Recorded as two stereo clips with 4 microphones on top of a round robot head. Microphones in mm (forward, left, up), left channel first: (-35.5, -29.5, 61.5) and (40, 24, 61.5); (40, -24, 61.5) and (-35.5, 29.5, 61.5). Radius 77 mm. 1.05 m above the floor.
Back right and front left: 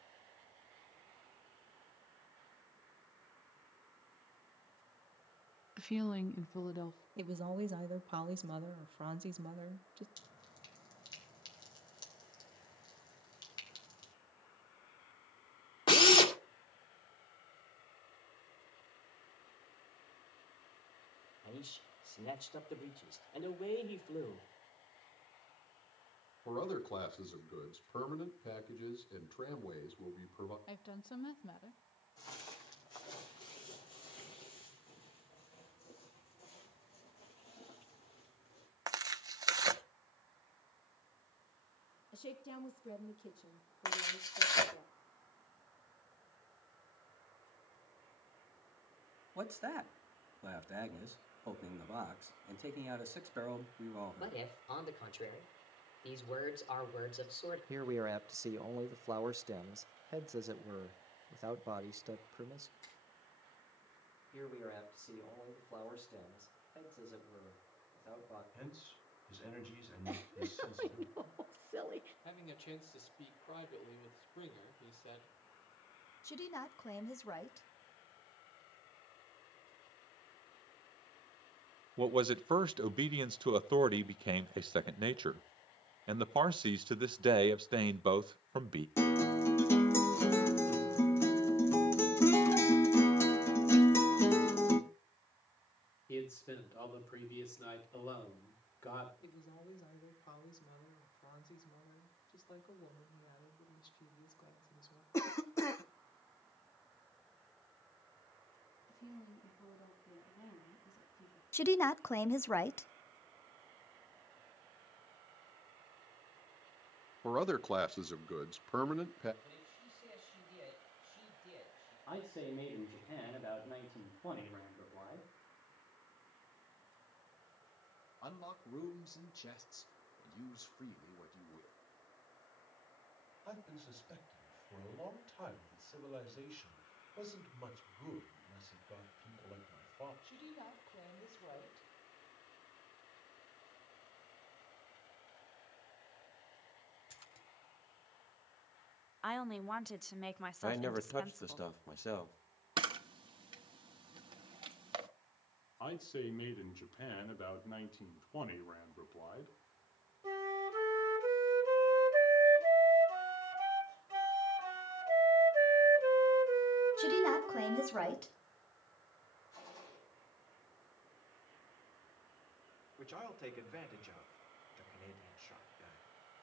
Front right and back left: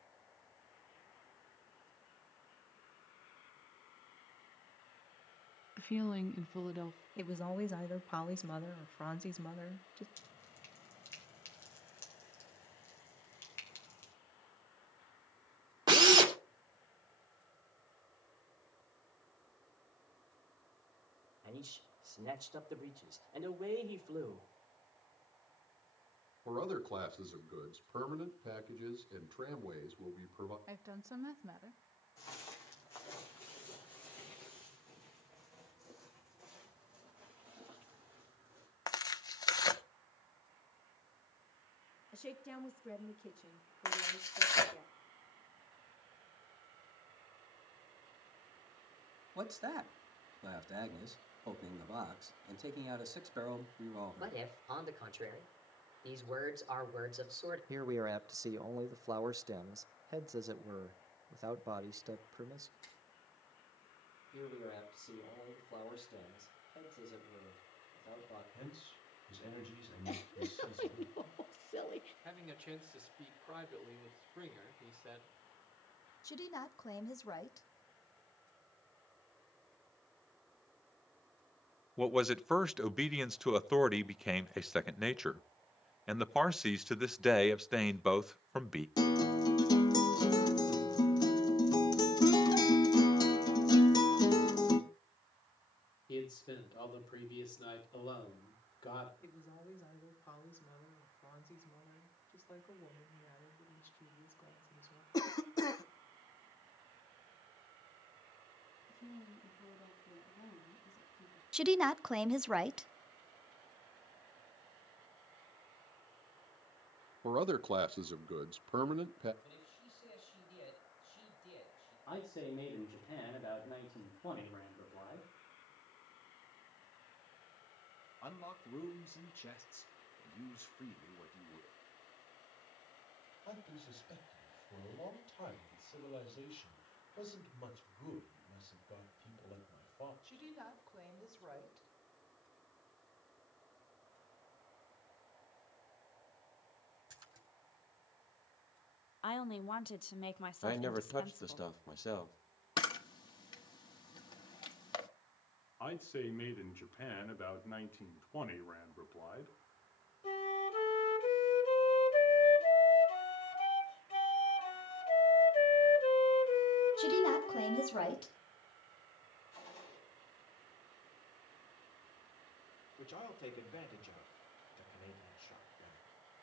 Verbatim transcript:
Feeling in Philadelphia. It was always either Polly's mother or Phronsie mother. Just and he snatched up the breeches, and away he flew. For other classes of goods, permanent packages and tramways will be provided. I've done some mathematics. A shakedown was spread in the kitchen where the unexpected guest. What's that? Laughed Agnes, opening the box and taking out a six-barrel revolver. But if, on the contrary, these words are words of sword. Here we are apt to see only the flower stems, heads as it were, without body stuck promise. Here we are apt to see only the flower stems, heads as it were, without body. Hence, his energies and his sensibility. Oh, silly. Having a chance to speak privately with Springer, he said, should he not claim his right? What was at first obedience to authority became a second nature, and the Parsis to this day abstain both from beat. He had spent all the previous night alone. God. It was always either Polly's mother or Phronsie mother, just like a woman, he added with a mischievous glance at his wife. Feeling in Philadelphia alone is a fever. Should he not claim his right? For other classes of goods, permanent pa- And if she says she did, she did. She I'd say made in Japan about nineteen twenty, Rand replied. Unlock rooms and chests and use freely what you will. I've been suspecting for a long time that civilization wasn't much good unless it got people like my father. Should he not claim his right? I only wanted to make myself I never touched the stuff myself. I'd say made in Japan about nineteen twenty, Rand replied. Should he not claim his right? Which I'll take advantage of, the Canadian shot guy.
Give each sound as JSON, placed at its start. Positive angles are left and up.
{"t": 5.8, "sound": "a woman speaking", "azimuth_deg": -20, "distance_m": 0.6}
{"t": 7.2, "sound": "a woman speaking", "azimuth_deg": 40, "distance_m": 0.9}
{"t": 10.2, "sound": "dripping", "azimuth_deg": -100, "distance_m": 3.5}
{"t": 15.9, "sound": "a drill", "azimuth_deg": -175, "distance_m": 2.5}
{"t": 21.4, "sound": "a man speaking", "azimuth_deg": -165, "distance_m": 2.5}
{"t": 26.4, "sound": "a man speaking", "azimuth_deg": -175, "distance_m": 2.5}
{"t": 30.7, "sound": "a woman speaking", "azimuth_deg": -165, "distance_m": 0.9}
{"t": 32.2, "sound": "footsteps", "azimuth_deg": -95, "distance_m": 4.5}
{"t": 38.9, "sound": "tearing paper", "azimuth_deg": 0, "distance_m": 0.7}
{"t": 42.1, "sound": "a woman speaking", "azimuth_deg": -115, "distance_m": 1.9}
{"t": 43.9, "sound": "tearing paper", "azimuth_deg": -95, "distance_m": 2.0}
{"t": 49.4, "sound": "a man speaking", "azimuth_deg": 95, "distance_m": 1.6}
{"t": 54.2, "sound": "a man speaking", "azimuth_deg": -165, "distance_m": 3.0}
{"t": 57.7, "sound": "a man speaking", "azimuth_deg": 90, "distance_m": 0.7}
{"t": 62.8, "sound": "a finger snap", "azimuth_deg": -90, "distance_m": 6.5}
{"t": 64.3, "sound": "a man speaking", "azimuth_deg": -70, "distance_m": 6.5}
{"t": 68.5, "sound": "a man speaking", "azimuth_deg": -60, "distance_m": 9.5}
{"t": 70.0, "sound": "a giggle", "azimuth_deg": -30, "distance_m": 1.0}
{"t": 72.2, "sound": "a man speaking", "azimuth_deg": -140, "distance_m": 3.0}
{"t": 76.2, "sound": "a woman speaking", "azimuth_deg": -85, "distance_m": 1.1}
{"t": 82.0, "sound": "a man speaking", "azimuth_deg": 60, "distance_m": 0.7}
{"t": 89.0, "sound": "a guitar", "azimuth_deg": -80, "distance_m": 1.4}
{"t": 96.1, "sound": "a man speaking", "azimuth_deg": -80, "distance_m": 3.0}
{"t": 99.2, "sound": "a woman speaking", "azimuth_deg": -105, "distance_m": 3.0}
{"t": 105.1, "sound": "a cough", "azimuth_deg": -85, "distance_m": 1.5}
{"t": 108.9, "sound": "a woman speaking", "azimuth_deg": -90, "distance_m": 6.5}
{"t": 111.5, "sound": "a woman speaking", "azimuth_deg": -145, "distance_m": 0.6}
{"t": 117.2, "sound": "a man speaking", "azimuth_deg": 120, "distance_m": 0.5}
{"t": 119.4, "sound": "a man speaking", "azimuth_deg": -50, "distance_m": 5.5}
{"t": 122.1, "sound": "a man speaking", "azimuth_deg": -85, "distance_m": 3.0}
{"t": 128.2, "sound": "a man speaking", "azimuth_deg": -100, "distance_m": 1.6}
{"t": 133.4, "sound": "a man speaking", "azimuth_deg": -55, "distance_m": 6.0}
{"t": 140.2, "sound": "a woman speaking", "azimuth_deg": -130, "distance_m": 4.5}
{"t": 147.1, "sound": "a splash", "azimuth_deg": -170, "distance_m": 3.0}
{"t": 149.2, "sound": "a woman speaking", "azimuth_deg": -55, "distance_m": 0.6}
{"t": 150.6, "sound": "a man speaking", "azimuth_deg": -85, "distance_m": 1.2}
{"t": 152.8, "sound": "a camera shutter", "azimuth_deg": 5, "distance_m": 1.0}
{"t": 155.8, "sound": "a man speaking", "azimuth_deg": -105, "distance_m": 2.0}
{"t": 160.2, "sound": "a flute", "azimuth_deg": -20, "distance_m": 1.9}
{"t": 167.0, "sound": "a woman speaking", "azimuth_deg": -70, "distance_m": 5.5}
{"t": 169.5, "sound": "a gunshot", "azimuth_deg": -90, "distance_m": 8.5}
{"t": 173.0, "sound": "a man speaking", "azimuth_deg": -65, "distance_m": 3.5}